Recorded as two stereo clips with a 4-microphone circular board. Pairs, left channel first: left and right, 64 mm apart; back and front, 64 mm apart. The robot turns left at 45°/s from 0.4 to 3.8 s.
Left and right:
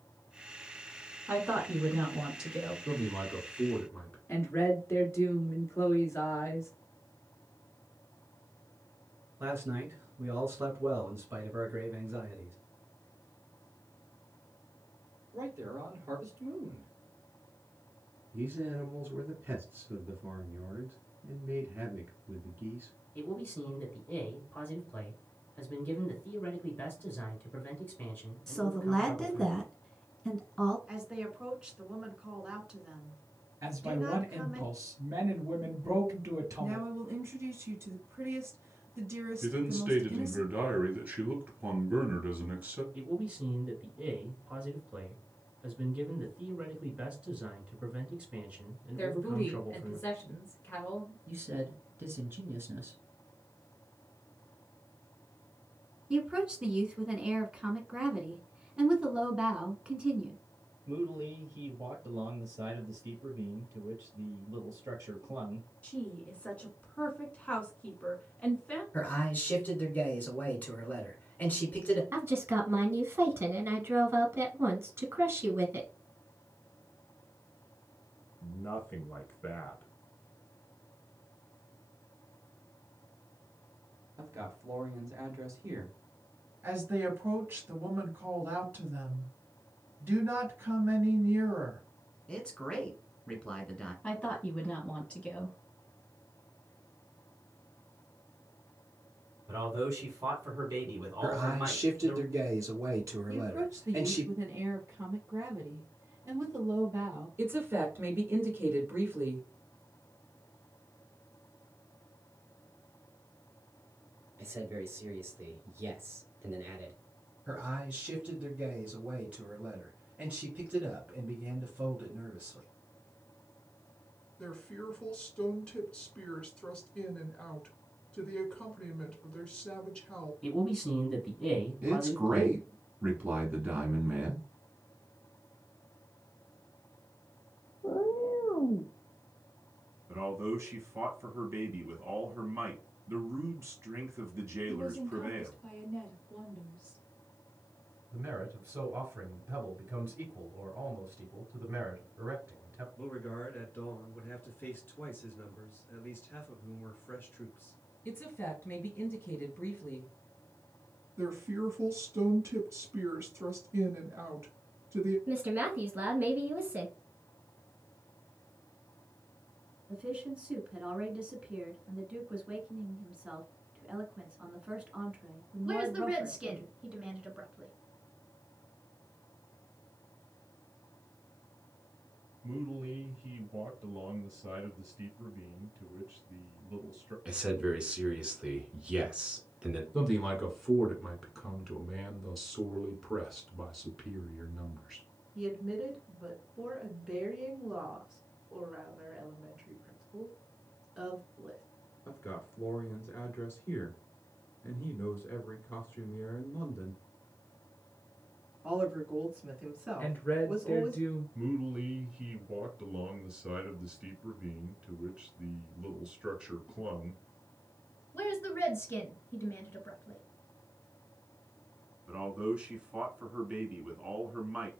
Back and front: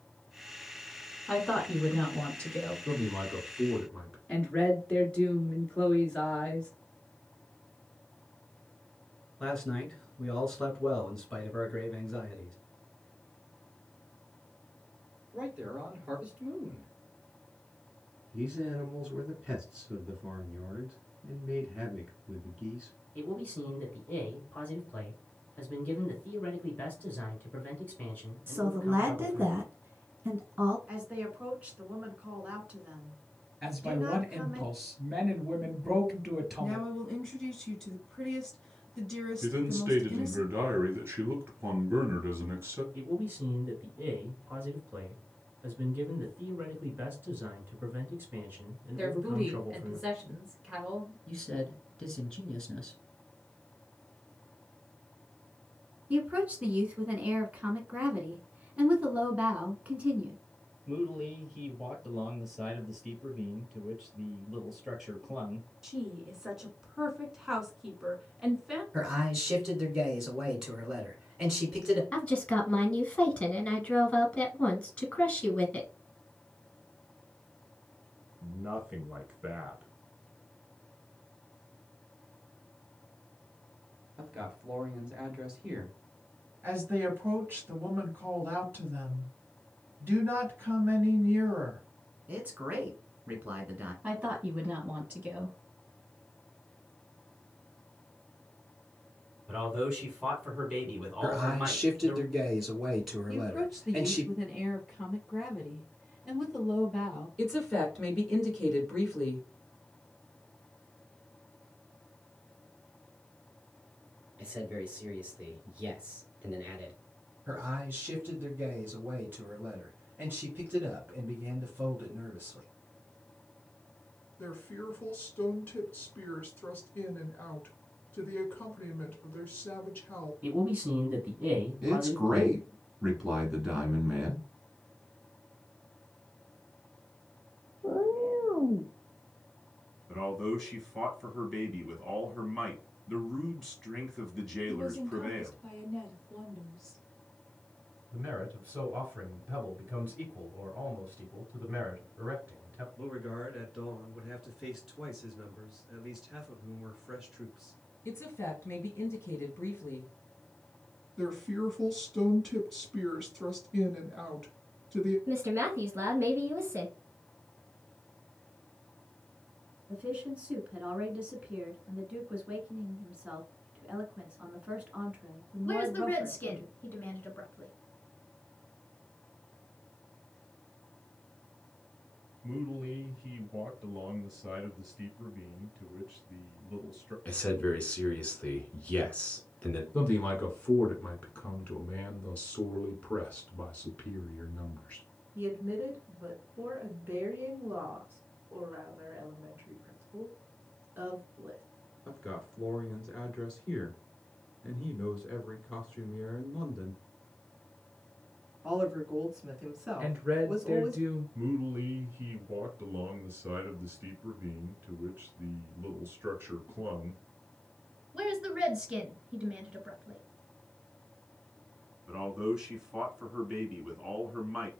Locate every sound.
1.3 s a woman speaking: 90° right, 1.3 m; by 2.8 s 155° right, 1.3 m
2.9 s a man speaking: 140° left, 1.4 m; by 4.2 s 95° left, 1.4 m
4.3 s a woman speaking: 110° left, 1.5 m
9.4 s a man speaking: 100° right, 1.4 m
15.3 s a man speaking: 65° right, 1.9 m
18.3 s a man speaking: 70° right, 1.6 m
23.1 s a man speaking: 125° left, 2 m
28.5 s a woman speaking: 10° left, 1.4 m
30.9 s a woman speaking: 30° right, 1.3 m
33.6 s a man speaking: 85° right, 3 m
36.6 s a woman speaking: 90° right, 2 m
39.4 s a man speaking: 40° right, 1.8 m
42.9 s a man speaking: 35° right, 1.7 m
49.0 s a woman speaking: 80° left, 1.4 m
51.3 s a man speaking: 100° right, 1.6 m
56.1 s a woman speaking: 35° right, 1.1 m
60.9 s a man speaking: 85° right, 3 m
65.8 s a woman speaking: 70° left, 1.2 m
68.9 s a man speaking: 75° left, 1.5 m
72.1 s a woman speaking: 110° right, 1.5 m
78.4 s a man speaking: 65° left, 1.4 m
84.2 s a man speaking: 70° right, 2.0 m
86.6 s a woman speaking: 45° right, 3 m
92.3 s a man speaking: 30° left, 1.3 m
94.0 s a woman speaking: 45° left, 1.8 m
99.5 s a man speaking: 75° right, 2.5 m
101.2 s a man speaking: 85° right, 2.5 m
103.3 s a woman speaking: 85° right, 2.5 m
107.4 s a woman speaking: 90° right, 1.4 m
114.4 s a man speaking: 60° right, 2.5 m
117.5 s a man speaking: 35° right, 1.8 m
124.4 s a woman speaking: 145° left, 1.5 m
130.4 s a man speaking: 10° left, 1.7 m
131.8 s a man speaking: 75° right, 1.4 m
137.8 s a cat meowing: 90° left, 0.5 m
140.1 s a man speaking: 90° right, 2.0 m
144.7 s a woman speaking: 110° left, 1.4 m
148.1 s a man speaking: 55° right, 2.5 m
152.9 s a man speaking: 80° left, 1.8 m
158.1 s a woman speaking: 140° left, 2.0 m
161.2 s a woman speaking: 85° right, 2 m
165.3 s a woman speaking: 35° right, 2 m
169.9 s a woman speaking: 40° right, 1.1 m
175.7 s a woman speaking: 150° right, 1.2 m
182.4 s a man speaking: 85° right, 2.5 m
187.2 s a man speaking: 140° right, 1.2 m
189.9 s a man speaking: 175° left, 1.2 m
195.3 s a woman speaking: 15° right, 1.2 m
202.1 s a man speaking: 105° left, 1.8 m
208.6 s a woman speaking: 60° right, 1.3 m
210.0 s a woman speaking: 65° left, 1.3 m
211.3 s a man speaking: 30° right, 1.6 m
218.1 s a woman speaking: 70° left, 1.4 m
222.1 s a man speaking: 55° right, 1.1 m